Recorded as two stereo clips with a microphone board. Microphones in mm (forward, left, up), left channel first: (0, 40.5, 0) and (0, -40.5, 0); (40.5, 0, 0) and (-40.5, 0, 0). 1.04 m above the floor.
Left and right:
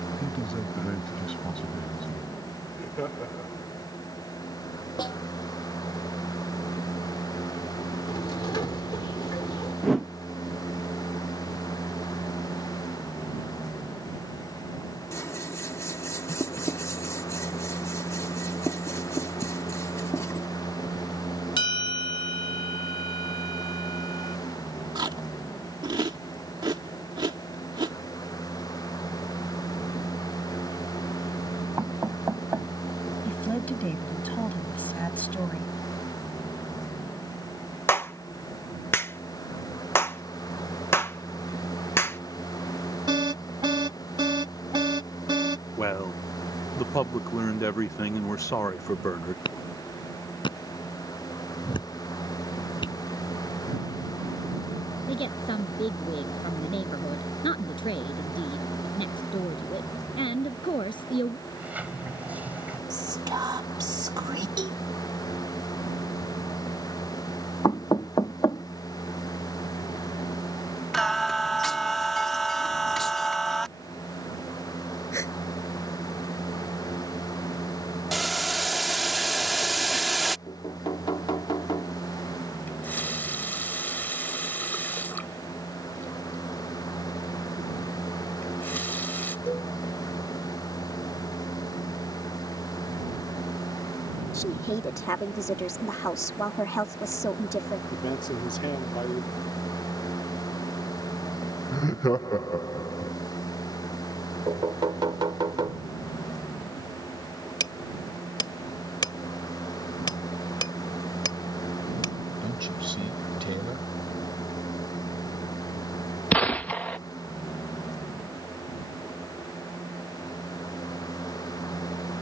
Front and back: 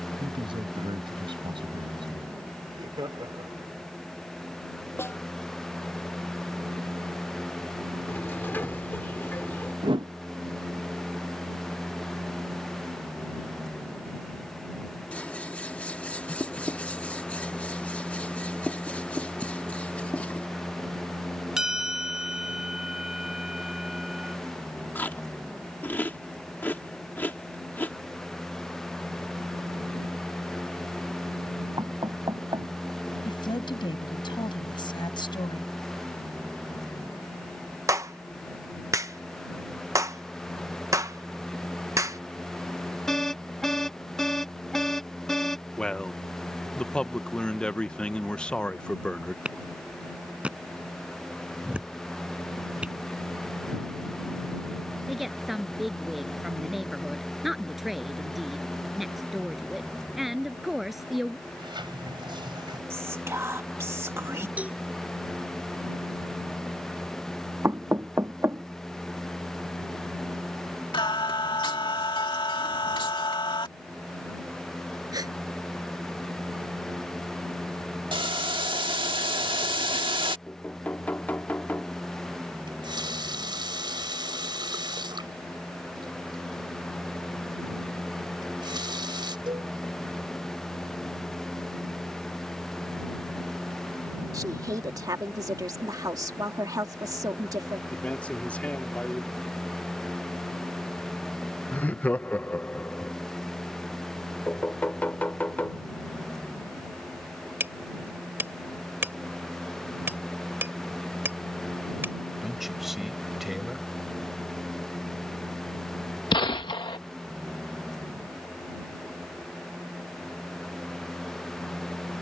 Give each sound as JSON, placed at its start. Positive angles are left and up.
{"t": 0.2, "sound": "a man speaking", "azimuth_deg": 170}
{"t": 2.7, "sound": "laughter", "azimuth_deg": 150}
{"t": 5.0, "sound": "a snare drum", "azimuth_deg": 60}
{"t": 8.1, "sound": "a sliding door", "azimuth_deg": 65}
{"t": 9.8, "sound": "a whoosh", "azimuth_deg": 180}
{"t": 15.1, "sound": "scissors", "azimuth_deg": 60}
{"t": 21.6, "sound": "a bell", "azimuth_deg": 95}
{"t": 24.9, "sound": "chewing", "azimuth_deg": -65}
{"t": 31.8, "sound": "knocking", "azimuth_deg": -150}
{"t": 33.2, "sound": "a woman speaking", "azimuth_deg": 20}
{"t": 37.9, "sound": "a clap", "azimuth_deg": 145}
{"t": 43.1, "sound": "an alarm", "azimuth_deg": -85}
{"t": 45.8, "sound": "a man speaking", "azimuth_deg": 75}
{"t": 49.5, "sound": "a clap", "azimuth_deg": 105}
{"t": 55.1, "sound": "a woman speaking", "azimuth_deg": 90}
{"t": 61.5, "sound": "a sliding door", "azimuth_deg": -160}
{"t": 62.9, "sound": "whispering", "azimuth_deg": -125}
{"t": 64.6, "sound": "a cowbell", "azimuth_deg": -110}
{"t": 67.6, "sound": "knocking", "azimuth_deg": 120}
{"t": 70.9, "sound": "singing", "azimuth_deg": 5}
{"t": 75.1, "sound": "a gasp", "azimuth_deg": 140}
{"t": 78.1, "sound": "boiling", "azimuth_deg": 180}
{"t": 80.5, "sound": "knocking", "azimuth_deg": 70}
{"t": 82.7, "sound": "a running tap", "azimuth_deg": 155}
{"t": 89.5, "sound": "a cowbell", "azimuth_deg": 155}
{"t": 94.3, "sound": "a woman speaking", "azimuth_deg": 140}
{"t": 97.9, "sound": "a man speaking", "azimuth_deg": 75}
{"t": 101.7, "sound": "laughter", "azimuth_deg": 65}
{"t": 104.5, "sound": "knocking", "azimuth_deg": -70}
{"t": 107.6, "sound": "hammering", "azimuth_deg": 115}
{"t": 112.4, "sound": "a man speaking", "azimuth_deg": -95}
{"t": 116.3, "sound": "a gunshot", "azimuth_deg": 20}